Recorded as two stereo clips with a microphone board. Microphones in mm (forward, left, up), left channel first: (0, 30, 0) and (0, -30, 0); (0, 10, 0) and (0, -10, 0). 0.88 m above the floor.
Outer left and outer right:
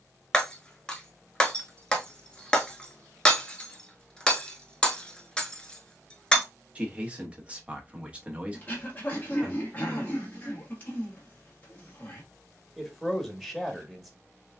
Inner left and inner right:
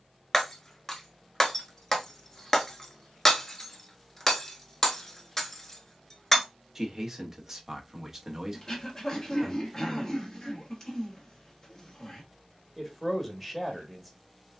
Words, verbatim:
She hastened to the spot from which the noise came. It froze and shattered. Its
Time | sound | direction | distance
0.3 | breaking glass | 15° left (ahead or behind) | 0.8 m
6.8 | a man speaking | 20° right (ahead or behind) | 1.0 m
8.5 | throat clearing | 30° left (ahead or behind) | 1.4 m
12.8 | a man speaking | centre (ahead or behind) | 1.2 m